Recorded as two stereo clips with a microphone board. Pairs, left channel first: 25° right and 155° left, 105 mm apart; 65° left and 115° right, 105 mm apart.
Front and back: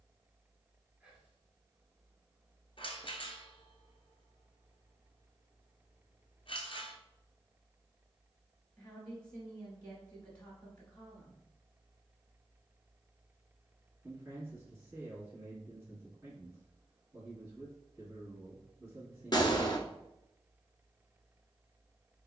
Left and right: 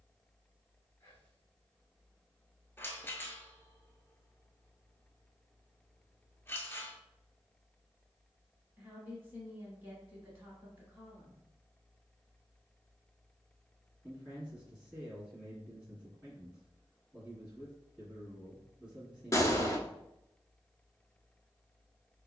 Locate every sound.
1.0 s whispering: 95° left, 1.1 m
2.8 s a rattle: 5° left, 0.6 m
8.8 s a woman speaking: 80° right, 1.5 m
14.0 s a man speaking: straight behind, 1.8 m
19.3 s a gunshot: 15° left, 0.6 m